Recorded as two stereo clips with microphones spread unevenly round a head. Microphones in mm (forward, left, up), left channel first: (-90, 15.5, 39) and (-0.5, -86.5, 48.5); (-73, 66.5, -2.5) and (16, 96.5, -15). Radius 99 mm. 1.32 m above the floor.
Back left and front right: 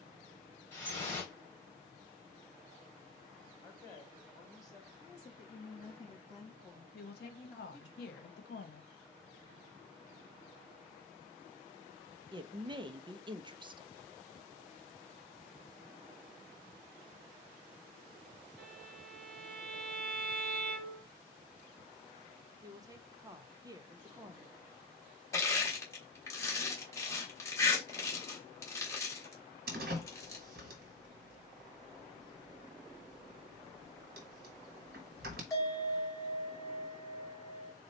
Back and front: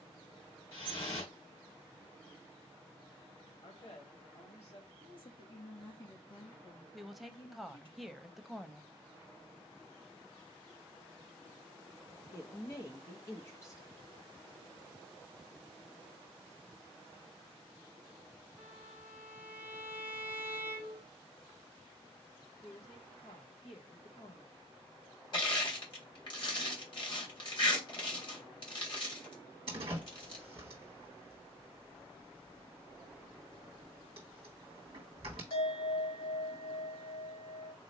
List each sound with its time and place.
0.7 s dripping: 155° right, 2.5 m
3.6 s a woman speaking: 165° right, 2.5 m
5.0 s a woman speaking: 170° left, 2 m
6.9 s a woman speaking: 110° left, 0.8 m
12.3 s a woman speaking: 95° right, 0.5 m
18.6 s a violin: 40° right, 0.9 m
22.6 s a woman speaking: 110° right, 0.7 m
25.3 s crushing: 160° right, 1.3 m
29.7 s a door slam: 40° right, 1.1 m
35.5 s a bell: 160° right, 2.5 m